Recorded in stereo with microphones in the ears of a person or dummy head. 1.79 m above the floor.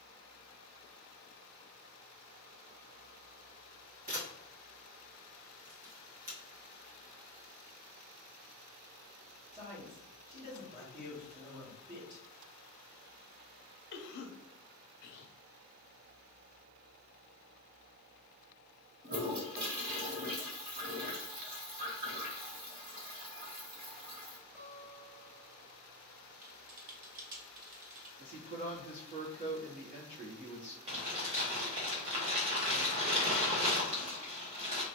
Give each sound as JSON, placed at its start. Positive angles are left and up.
{"t": 4.1, "sound": "a camera shutter", "side_deg": -45, "distance_m": 1.1}
{"t": 9.5, "sound": "a man speaking", "side_deg": -25, "distance_m": 1.5}
{"t": 13.9, "sound": "a cough", "side_deg": 55, "distance_m": 0.8}
{"t": 19.0, "sound": "a toilet flushing", "side_deg": -55, "distance_m": 1.3}
{"t": 24.6, "sound": "a guitar", "side_deg": -10, "distance_m": 0.9}
{"t": 26.4, "sound": "typing on a keyboard", "side_deg": -50, "distance_m": 0.7}
{"t": 28.2, "sound": "a man speaking", "side_deg": -40, "distance_m": 1.3}
{"t": 30.9, "sound": "crumpling", "side_deg": -35, "distance_m": 0.5}